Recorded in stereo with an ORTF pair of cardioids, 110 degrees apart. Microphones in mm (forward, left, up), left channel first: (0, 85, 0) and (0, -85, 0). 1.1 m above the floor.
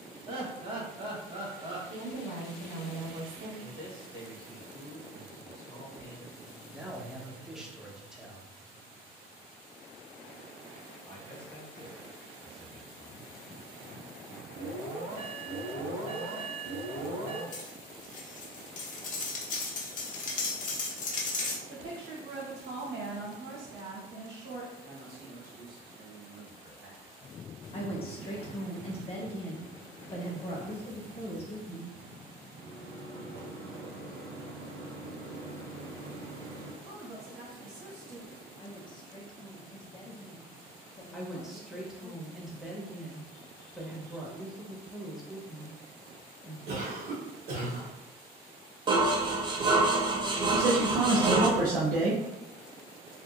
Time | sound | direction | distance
0.3 | laughter | 30° right | 1.1 m
1.9 | a woman speaking | 60° right | 1.3 m
3.6 | a man speaking | 60° right | 1.7 m
6.7 | a man speaking | 5° right | 0.7 m
11.1 | a man speaking | 30° left | 1.3 m
14.6 | an alarm | 60° right | 1.5 m
17.5 | cutlery clinking | 55° left | 0.6 m
21.7 | a woman speaking | 70° right | 1.7 m
24.8 | a man speaking | 60° right | 1.5 m
27.7 | a woman speaking | 35° left | 1.1 m
32.5 | a microwave | 65° right | 0.7 m
36.8 | a woman speaking | 70° right | 1.7 m
38.6 | a woman speaking | 25° left | 0.6 m
41.1 | a woman speaking | straight ahead | 0.9 m
46.7 | a cough | 70° right | 1.4 m
48.9 | dishes clattering | 30° right | 0.5 m
50.5 | a man speaking | 65° right | 0.8 m